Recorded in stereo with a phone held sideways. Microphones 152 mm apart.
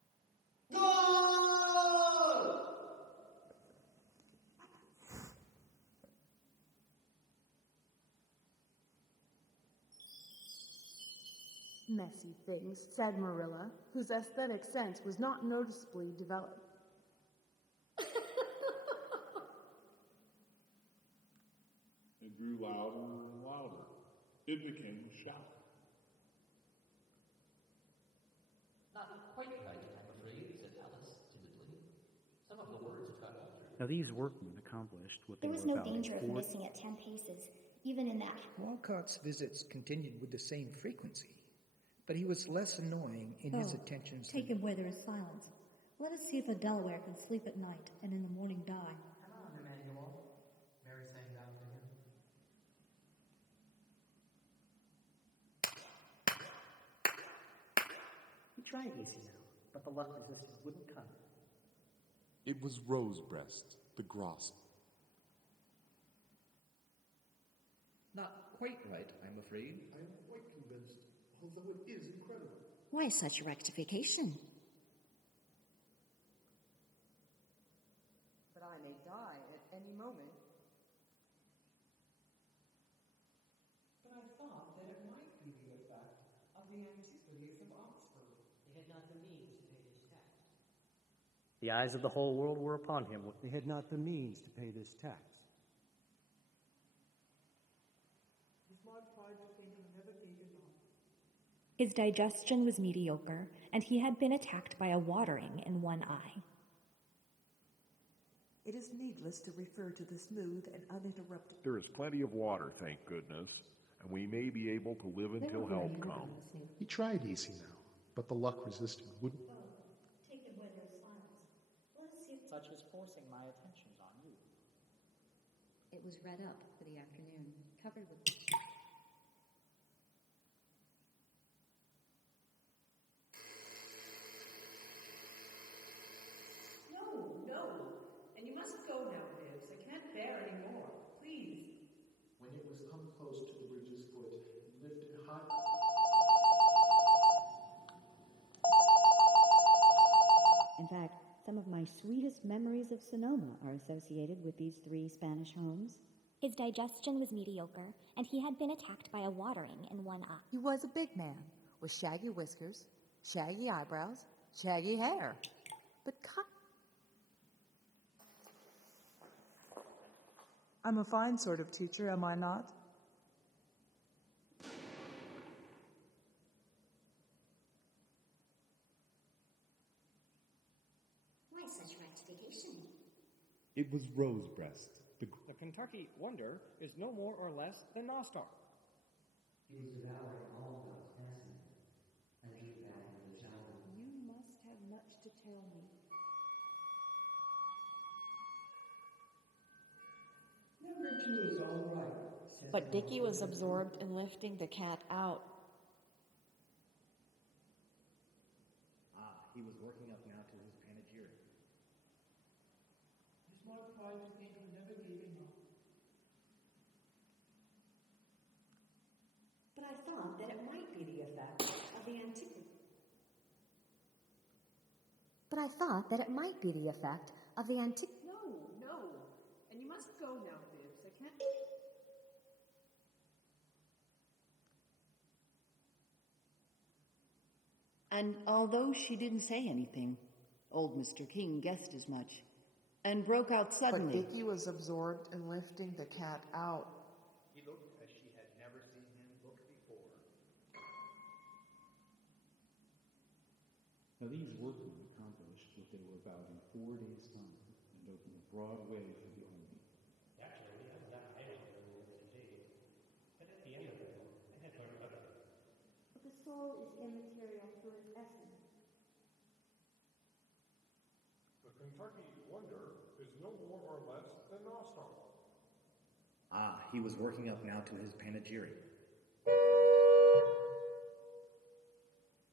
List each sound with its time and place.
0.7 s a shout: 60° right (ahead or behind), 9.5 m
3.5 s a hiss: 20° right (ahead or behind), 0.9 m
9.9 s a chime: 65° right (ahead or behind), 7.5 m
11.9 s a woman speaking: 25° left (ahead or behind), 1.1 m
18.0 s a giggle: 30° right (ahead or behind), 2.0 m
22.2 s a man speaking: 55° left (ahead or behind), 2.5 m
28.9 s a man speaking: 30° right (ahead or behind), 8 m
33.8 s a man speaking: 10° left (ahead or behind), 0.7 m
35.4 s a woman speaking: 50° right (ahead or behind), 2 m
38.6 s a man speaking: 80° right, 0.9 m
43.5 s a woman speaking: 60° left (ahead or behind), 1.6 m
49.2 s a man speaking: 15° left (ahead or behind), 8.5 m
55.6 s a clap: 70° left (ahead or behind), 1.3 m
58.6 s a man speaking: 15° left (ahead or behind), 3 m
62.5 s a man speaking: 35° right (ahead or behind), 0.7 m
68.1 s a man speaking: 80° right, 1.9 m
69.9 s a man speaking: 70° right (ahead or behind), 3.5 m
72.9 s a woman speaking: 65° left (ahead or behind), 0.7 m
78.5 s a woman speaking: 20° right (ahead or behind), 2.5 m
84.0 s a woman speaking: 40° right (ahead or behind), 6.5 m
88.7 s a man speaking: 10° left (ahead or behind), 6 m
91.6 s a man speaking: 15° left (ahead or behind), 0.7 m
93.4 s a man speaking: 20° right (ahead or behind), 0.5 m
98.7 s a woman speaking: 20° left (ahead or behind), 4 m
101.8 s a woman speaking: 55° right (ahead or behind), 0.7 m
108.7 s a woman speaking: 20° left (ahead or behind), 1.5 m
111.6 s a man speaking: 10° left (ahead or behind), 0.7 m
115.4 s a woman speaking: 55° left (ahead or behind), 1.9 m
116.8 s a man speaking: 5° right (ahead or behind), 0.8 m
119.5 s a woman speaking: 50° right (ahead or behind), 6 m
122.5 s a man speaking: 40° right (ahead or behind), 2.0 m
125.9 s a woman speaking: 75° left (ahead or behind), 1.7 m
128.3 s dripping: 55° left (ahead or behind), 0.8 m
133.3 s a buzzer: 75° right (ahead or behind), 4.5 m
136.9 s a woman speaking: 65° right (ahead or behind), 6 m
142.4 s a man speaking: 5° left (ahead or behind), 9 m
145.5 s a phone ringing: 30° left (ahead or behind), 0.7 m
150.8 s a woman speaking: 50° right (ahead or behind), 0.5 m
156.4 s a woman speaking: 35° right (ahead or behind), 0.5 m
160.5 s a woman speaking: 25° right (ahead or behind), 0.5 m
165.4 s dripping: 50° left (ahead or behind), 0.6 m
168.2 s footsteps: 30° right (ahead or behind), 5 m; by 170.5 s 5° right (ahead or behind), 4 m
170.8 s a woman speaking: 20° left (ahead or behind), 0.7 m
174.5 s an explosion: centre (ahead or behind), 3 m
181.5 s a woman speaking: 75° right (ahead or behind), 4.5 m
183.8 s a man speaking: 55° right (ahead or behind), 0.6 m
185.5 s a man speaking: 55° left (ahead or behind), 0.8 m
189.7 s a man speaking: 65° right (ahead or behind), 9 m
193.8 s a woman speaking: 55° left (ahead or behind), 2 m
196.1 s a flute: 75° right (ahead or behind), 2.5 m
200.8 s a woman speaking: 90° right, 9.5 m
202.7 s a woman speaking: 40° right (ahead or behind), 1.0 m
209.1 s a man speaking: 80° right, 1.6 m
213.5 s a woman speaking: 85° right, 9.5 m
219.8 s a woman speaking: 50° right (ahead or behind), 4 m
221.6 s a gunshot: 35° right (ahead or behind), 1.9 m
225.5 s a woman speaking: 25° right (ahead or behind), 0.8 m
228.2 s a woman speaking: 30° left (ahead or behind), 2.5 m
231.4 s a cowbell: 5° left (ahead or behind), 6 m
238.1 s a woman speaking: 55° left (ahead or behind), 0.8 m
243.9 s a woman speaking: 25° left (ahead or behind), 1.4 m
247.5 s a man speaking: 10° left (ahead or behind), 5 m
250.7 s a piano: 75° right (ahead or behind), 7 m
254.2 s a man speaking: 50° right (ahead or behind), 2.0 m
260.4 s a man speaking: 55° right (ahead or behind), 8.5 m
266.1 s a woman speaking: 20° left (ahead or behind), 3.5 m
271.6 s a man speaking: 15° left (ahead or behind), 4.5 m
276.5 s a man speaking: 90° right, 1.8 m
279.5 s a car horn: 70° right (ahead or behind), 3 m